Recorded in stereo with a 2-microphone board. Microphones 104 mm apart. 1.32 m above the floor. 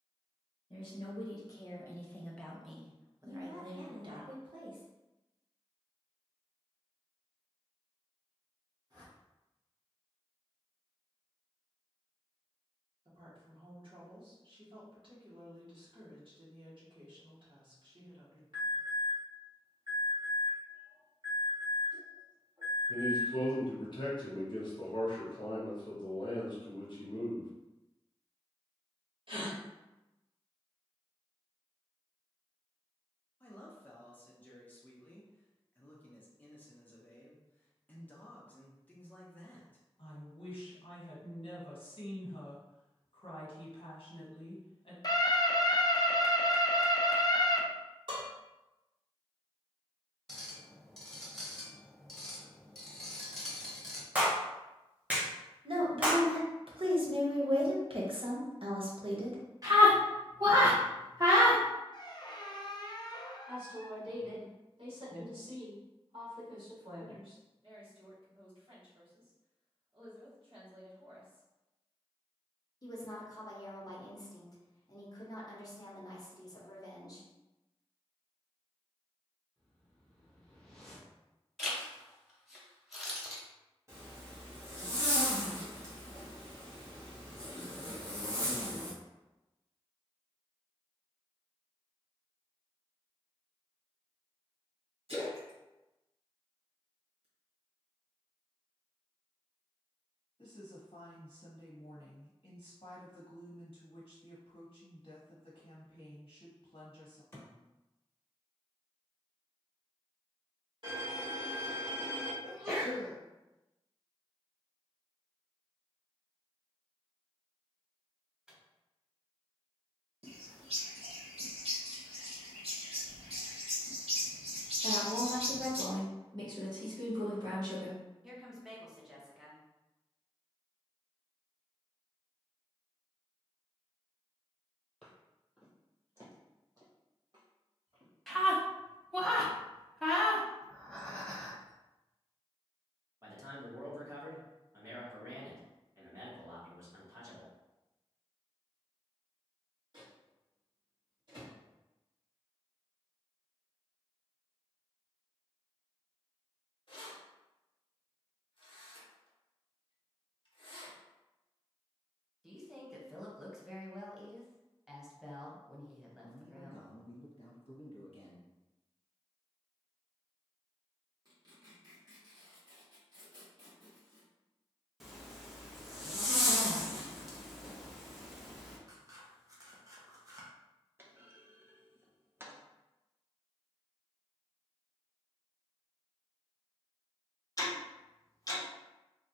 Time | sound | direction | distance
0.7 | a woman speaking | 50° left (ahead or behind) | 1.2 m
3.2 | a woman speaking | 45° right (ahead or behind) | 0.8 m
8.9 | a whoosh | 40° right (ahead or behind) | 1.1 m
13.1 | a woman speaking | 55° right (ahead or behind) | 1.4 m
18.5 | an alarm | 50° right (ahead or behind) | 1.8 m
22.9 | a man speaking | 55° left (ahead or behind) | 0.9 m
29.3 | a gasp | 55° right (ahead or behind) | 0.9 m
33.4 | a man speaking | 15° left (ahead or behind) | 0.8 m
40.0 | a woman speaking | 60° left (ahead or behind) | 1.2 m
45.0 | a scream | 40° left (ahead or behind) | 0.5 m
48.1 | dishes clattering | 50° right (ahead or behind) | 2.0 m
50.3 | a clink | 5° left (ahead or behind) | 0.9 m
54.1 | a clap | 15° right (ahead or behind) | 0.9 m
55.6 | a woman speaking | 60° right (ahead or behind) | 0.9 m
59.6 | a scream | 40° right (ahead or behind) | 0.6 m
61.9 | a squeak | 45° left (ahead or behind) | 0.5 m
63.5 | a woman speaking | 60° right (ahead or behind) | 1.8 m
67.6 | a woman speaking | 55° right (ahead or behind) | 1.5 m
72.8 | a woman speaking | 35° left (ahead or behind) | 0.9 m
79.6 | a whoosh | centre (ahead or behind) | 1.1 m
81.6 | a zipper | centre (ahead or behind) | 1.2 m
83.9 | a zipper | 30° right (ahead or behind) | 1.2 m
95.1 | a splash | 75° right (ahead or behind) | 1.7 m
100.4 | a woman speaking | 60° left (ahead or behind) | 1.2 m
107.3 | a thud | 20° left (ahead or behind) | 1.1 m
110.8 | a violin | 55° right (ahead or behind) | 2.0 m
112.4 | a sneeze | 15° right (ahead or behind) | 1.6 m
118.5 | a microwave | 5° right (ahead or behind) | 0.9 m
120.2 | a bird | 75° right (ahead or behind) | 0.9 m
124.8 | a woman speaking | 45° right (ahead or behind) | 1.3 m
128.2 | a woman speaking | 5° right (ahead or behind) | 1.0 m
135.0 | footsteps | 5° left (ahead or behind) | 1.4 m
138.3 | a scream | 5° left (ahead or behind) | 0.5 m
140.6 | breathing | 10° left (ahead or behind) | 0.9 m
143.2 | a man speaking | 30° right (ahead or behind) | 1.3 m
149.9 | a microwave | 50° right (ahead or behind) | 1.8 m
156.9 | keys jangling | 55° left (ahead or behind) | 1.0 m
162.4 | a woman speaking | centre (ahead or behind) | 0.9 m
166.2 | a man speaking | 85° left | 0.8 m
171.2 | tearing paper | 40° right (ahead or behind) | 1.5 m
175.0 | a zipper | 5° right (ahead or behind) | 0.7 m
178.9 | scissors | 35° right (ahead or behind) | 0.7 m
181.0 | a clunk | 25° right (ahead or behind) | 0.5 m
187.6 | ticking | 35° left (ahead or behind) | 1.0 m